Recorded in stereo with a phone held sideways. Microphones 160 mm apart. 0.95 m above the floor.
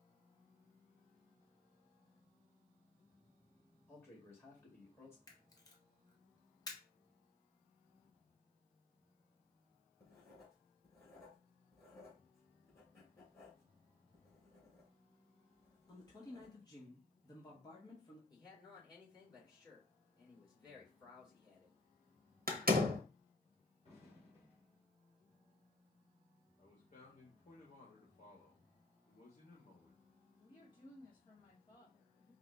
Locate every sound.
3.9 s a man speaking: 15° left (ahead or behind), 2.5 m
5.3 s a camera shutter: 25° left (ahead or behind), 1.0 m
10.0 s writing: 20° left (ahead or behind), 2.5 m
15.9 s a man speaking: 25° left (ahead or behind), 1.5 m
18.3 s a man speaking: 25° left (ahead or behind), 2.5 m
22.5 s a door slam: 65° right (ahead or behind), 0.9 m
23.8 s an explosion: 45° left (ahead or behind), 2 m
26.6 s a man speaking: 50° left (ahead or behind), 1.4 m
30.4 s a woman speaking: 30° left (ahead or behind), 1.9 m